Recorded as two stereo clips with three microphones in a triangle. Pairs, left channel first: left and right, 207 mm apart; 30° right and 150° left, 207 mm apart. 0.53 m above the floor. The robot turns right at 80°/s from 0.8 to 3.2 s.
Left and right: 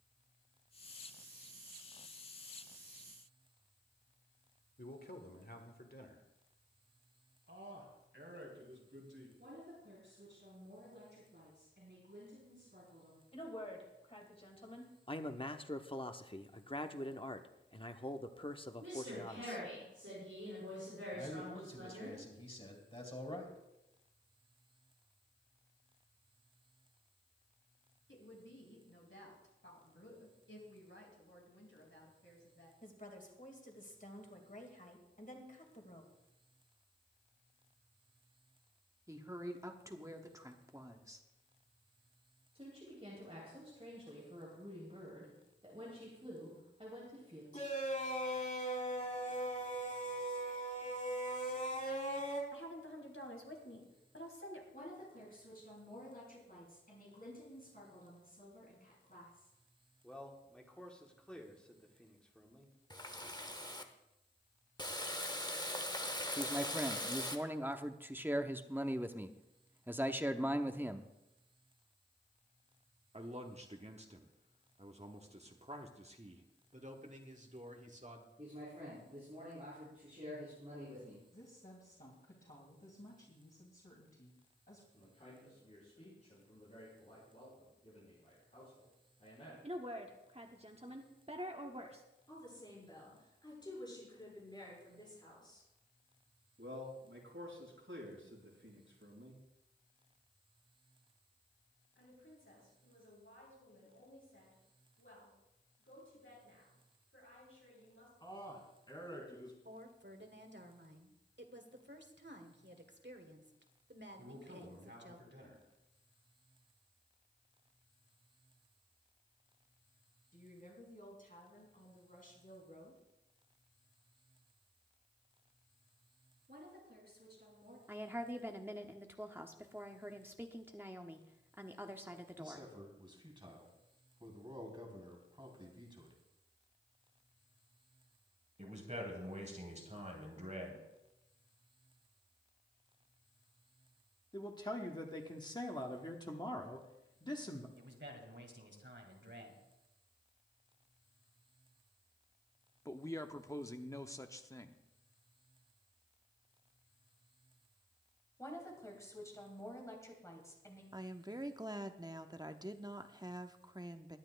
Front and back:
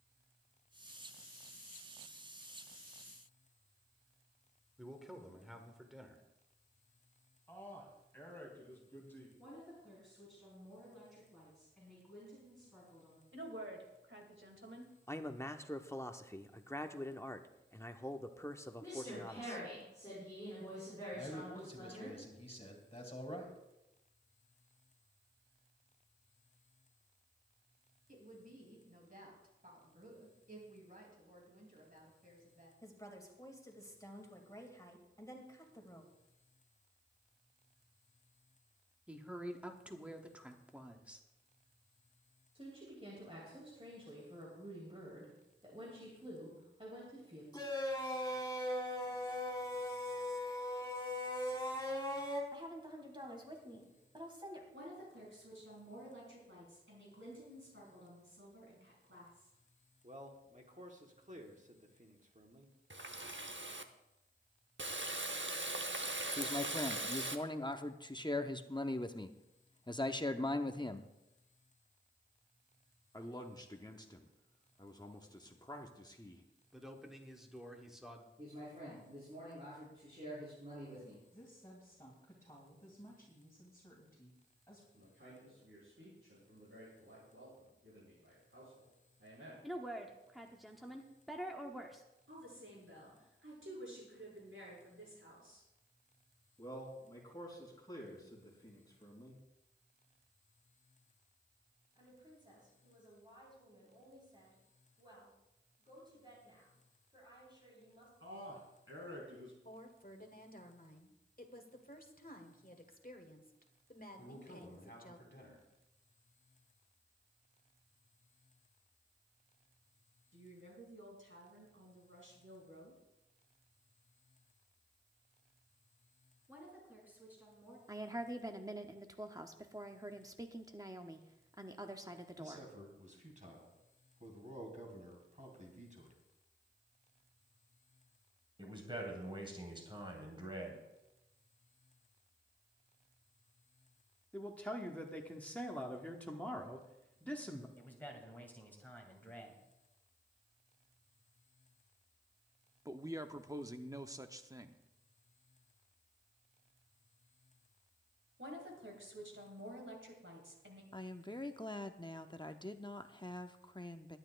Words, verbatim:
We will kill them and have them for dinner. Ah, Eric, it is good to... One of the clerks switched on more electric lights, and they glinted and sparkled on them. In a word, cried the gentleman. I am a master of philosophy, a graduate in art, and I hold the purse of a Fortunatus. Mister Harry, said he in a voice of very strong displeasure. I looked at Mister Harris, and he said, that's all right. It would be, no doubt, parbleu, if we write to Lord de Winter about affairs of that. His brothers hoisted the stone to a great height, and then cut the rope. He hurried up to where the trap was. Soon she began to act so strangely for a brooding bird that when she flew, I went to feel. I haven't the hundred dollars with me, but I'll send it. One of the clerks switched on more electric lights, and they glinted and sparkled on the silver and cut glass. Well, my course is clear, said the Phoenix firmly. He's my friend, and this morning offered to share his money with me, as I shared mine with him. I lunged against him. I was almost as surprised as he. But opening his door, he saw... He's my friend. This morning offered to share his money with me. This said stump could tell with as much ease and certainty as... From the kindness of your speech and from the very polite welcome given me by your household, I am... In a word, cried the gentleman, better or worse? All the same, Belle. I do wish you could have been married from this house. Well, my course is clear, said the Phoenix firmly. And the princess, who was a wise woman, only said, well, go to bed now, for I am sure you must... Ah, Eric, it is... Poor Ferdinand Armine. It was the first time he had experienced the maddening pangs of jealousy. Do you remember the old tavern on the Rushville Road? One of the clerks switched on more... I had hardly been a minute in the tool house before I heard him speaking to Naomi on the other side of the door. This effort was futile, for the royal governor promptly vetoed it. It was better than wasting his time in dread. They will tell you that they can sail out of here tomorrow. Disem... It was better than wasting his time in dread. But we are proposing no such thing. One of the clerks switched on more electric lights, and they... I am very glad now that I did not have cranberry.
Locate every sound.
4.8 s a man speaking: 60° left, 1.4 m
7.5 s a man speaking: 110° right, 3.5 m
9.4 s a woman speaking: 120° right, 5 m
13.3 s a woman speaking: 150° left, 2.5 m
15.1 s a man speaking: 40° left, 0.8 m
18.8 s a woman speaking: 105° right, 7.5 m
21.1 s a man speaking: 30° left, 3 m
28.1 s a woman speaking: 105° left, 4 m
32.8 s a woman speaking: 45° left, 2.5 m
39.1 s a woman speaking: 135° right, 1.1 m
42.5 s a woman speaking: 150° right, 3.5 m
47.5 s a shout: 40° left, 4 m
52.5 s a woman speaking: 85° left, 3 m
54.7 s a woman speaking: 135° left, 5 m
60.0 s a man speaking: 170° left, 1.6 m
62.9 s a running tap: 155° left, 0.8 m
66.4 s a man speaking: 25° right, 0.6 m
73.1 s a man speaking: 85° right, 0.9 m
76.7 s a man speaking: 125° right, 1.6 m
78.4 s a man speaking: 150° right, 7.5 m
81.3 s a woman speaking: 45° left, 3 m
84.9 s a man speaking: 145° left, 5 m
89.6 s a woman speaking: 120° right, 1.0 m
92.3 s a woman speaking: 160° left, 7.5 m
96.6 s a man speaking: 100° right, 4.5 m
102.0 s a woman speaking: 85° left, 8.5 m
108.2 s a man speaking: 160° left, 4 m
109.7 s a woman speaking: 70° right, 1.7 m
114.2 s a man speaking: 75° right, 3 m
120.3 s a woman speaking: 140° left, 4 m
126.5 s a woman speaking: 130° right, 5 m
127.9 s a woman speaking: 160° right, 0.8 m
132.4 s a man speaking: 155° right, 3 m
138.6 s a man speaking: 145° right, 2.5 m
144.3 s a man speaking: 45° left, 1.1 m
147.8 s a man speaking: 110° right, 2.5 m
152.8 s a man speaking: 125° left, 0.6 m
158.4 s a woman speaking: 165° left, 2.5 m
160.9 s a woman speaking: 55° right, 0.7 m